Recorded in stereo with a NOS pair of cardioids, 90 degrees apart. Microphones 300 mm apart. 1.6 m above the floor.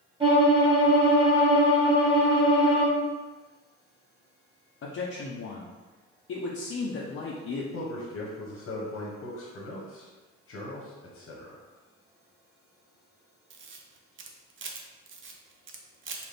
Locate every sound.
0.2 s a violin: 15° right, 1.4 m
4.8 s a man speaking: 45° left, 0.6 m
7.7 s a man speaking: 50° left, 1.0 m
13.5 s a camera shutter: 40° right, 0.6 m